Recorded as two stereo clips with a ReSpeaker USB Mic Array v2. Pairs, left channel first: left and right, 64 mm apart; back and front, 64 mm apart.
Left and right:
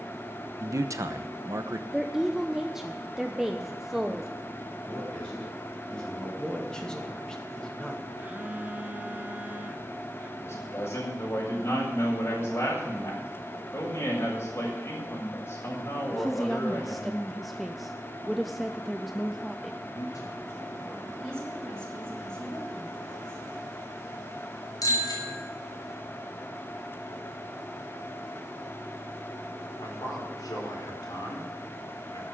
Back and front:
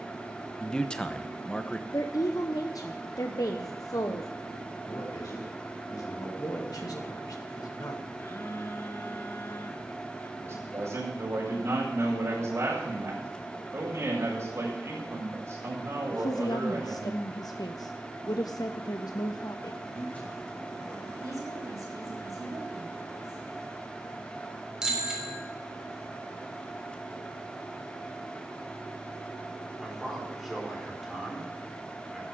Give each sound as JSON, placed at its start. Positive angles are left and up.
{"t": 0.6, "sound": "a man speaking", "azimuth_deg": -105, "distance_m": 1.0}
{"t": 1.9, "sound": "a woman speaking", "azimuth_deg": -170, "distance_m": 0.8}
{"t": 4.8, "sound": "a man speaking", "azimuth_deg": 165, "distance_m": 4.0}
{"t": 6.4, "sound": "a man speaking", "azimuth_deg": 170, "distance_m": 2.5}
{"t": 8.2, "sound": "a phone buzzing", "azimuth_deg": -150, "distance_m": 0.7}
{"t": 10.4, "sound": "a man speaking", "azimuth_deg": 45, "distance_m": 7.0}
{"t": 16.1, "sound": "a woman speaking", "azimuth_deg": 180, "distance_m": 0.6}
{"t": 19.8, "sound": "a man speaking", "azimuth_deg": 115, "distance_m": 3.5}
{"t": 21.2, "sound": "a woman speaking", "azimuth_deg": 10, "distance_m": 5.5}
{"t": 24.8, "sound": "a bicycle bell", "azimuth_deg": 80, "distance_m": 3.5}
{"t": 29.8, "sound": "a man speaking", "azimuth_deg": 90, "distance_m": 4.5}